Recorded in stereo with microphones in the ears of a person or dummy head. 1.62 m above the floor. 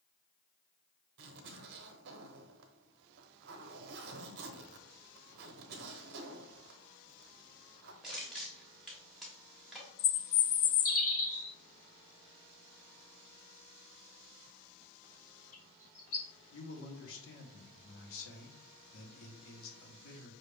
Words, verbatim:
You will understand me when I say that it is a very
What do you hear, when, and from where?
1.2 s a zipper: 55° right (ahead or behind), 0.8 m
8.0 s crushing: 5° left (ahead or behind), 1.3 m
10.0 s a bird: 40° left (ahead or behind), 0.6 m
16.5 s a man speaking: 75° left (ahead or behind), 1.1 m